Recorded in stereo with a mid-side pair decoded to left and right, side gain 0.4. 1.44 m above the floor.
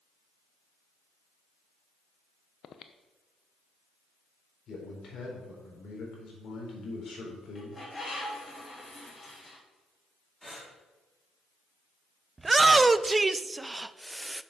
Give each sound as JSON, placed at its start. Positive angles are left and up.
{"t": 2.6, "sound": "breathing", "azimuth_deg": 60, "distance_m": 0.8}
{"t": 4.7, "sound": "a man speaking", "azimuth_deg": 60, "distance_m": 4.0}
{"t": 7.5, "sound": "a bird", "azimuth_deg": 25, "distance_m": 3.0}
{"t": 10.4, "sound": "breathing", "azimuth_deg": 15, "distance_m": 3.5}
{"t": 12.4, "sound": "a shout", "azimuth_deg": -25, "distance_m": 0.5}